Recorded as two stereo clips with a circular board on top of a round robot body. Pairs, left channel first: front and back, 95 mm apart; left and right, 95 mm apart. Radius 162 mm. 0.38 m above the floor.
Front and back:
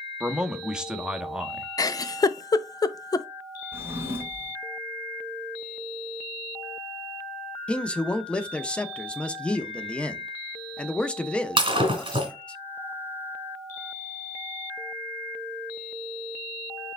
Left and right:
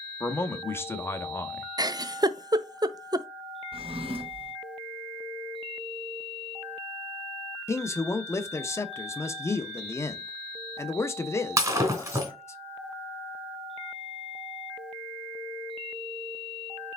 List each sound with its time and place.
0.2 s a man speaking: 110° left, 1.0 m
1.8 s a giggle: 45° right, 0.5 m
3.7 s a drawer: 110° right, 1.4 m
7.7 s a man speaking: 70° left, 0.8 m
11.6 s breaking glass: 150° right, 2 m